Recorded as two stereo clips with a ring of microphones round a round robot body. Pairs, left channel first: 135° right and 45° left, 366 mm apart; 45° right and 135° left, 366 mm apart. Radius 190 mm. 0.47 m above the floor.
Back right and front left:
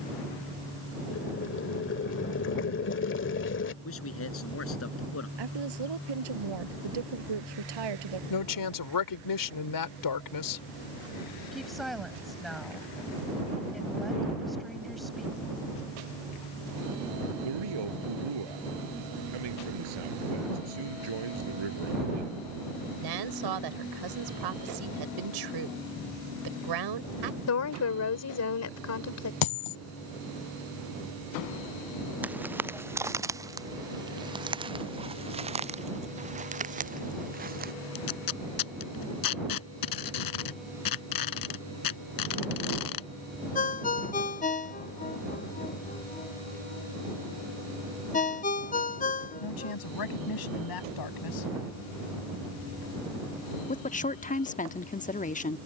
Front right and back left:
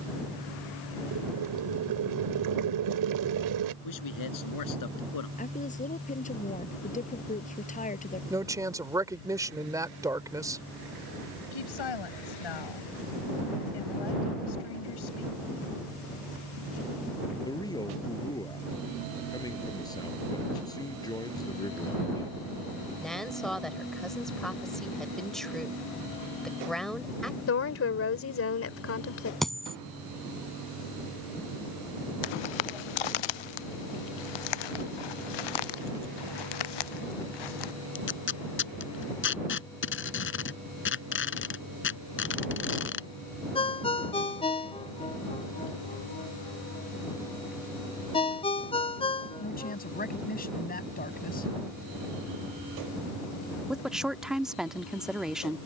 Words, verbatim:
Wish we had some more stuff to put them. After this little pinch of warmth, the different groups retire to their... No chance of recognition in that darkness. Keep silence now, and let the strangers speak. The Rio Kurua, coming from the southwest, soon joins the river in the middle. Nan saw that her cousin's prophecy had been true. The ground... Thorns were Rosie's own of contemplation. With but short time spent in consideration,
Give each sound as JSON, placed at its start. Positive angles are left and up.
{"t": 1.1, "sound": "boiling", "azimuth_deg": 170}
{"t": 3.8, "sound": "a man speaking", "azimuth_deg": -80}
{"t": 5.4, "sound": "a woman speaking", "azimuth_deg": 25}
{"t": 8.3, "sound": "a woman speaking", "azimuth_deg": -145}
{"t": 11.5, "sound": "a woman speaking", "azimuth_deg": -45}
{"t": 17.4, "sound": "a man speaking", "azimuth_deg": 35}
{"t": 23.0, "sound": "a woman speaking", "azimuth_deg": 45}
{"t": 27.5, "sound": "a woman speaking", "azimuth_deg": -95}
{"t": 29.4, "sound": "a dropped coin", "azimuth_deg": -135}
{"t": 32.2, "sound": "footsteps", "azimuth_deg": -40}
{"t": 38.0, "sound": "tape being pulled", "azimuth_deg": -105}
{"t": 43.5, "sound": "a ringtone", "azimuth_deg": -100}
{"t": 49.4, "sound": "a woman speaking", "azimuth_deg": -110}
{"t": 53.7, "sound": "a woman speaking", "azimuth_deg": -140}